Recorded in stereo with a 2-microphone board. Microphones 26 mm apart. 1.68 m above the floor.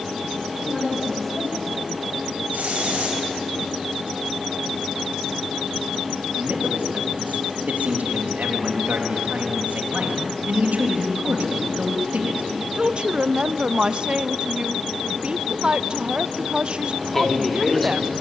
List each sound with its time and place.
0.6 s a woman speaking: 5° left (ahead or behind), 9 m
2.5 s a hiss: 85° right, 7 m
6.4 s a man speaking: 75° right (ahead or behind), 3.5 m
12.8 s a woman speaking: 40° right (ahead or behind), 0.5 m
17.0 s a man speaking: 10° left (ahead or behind), 3.5 m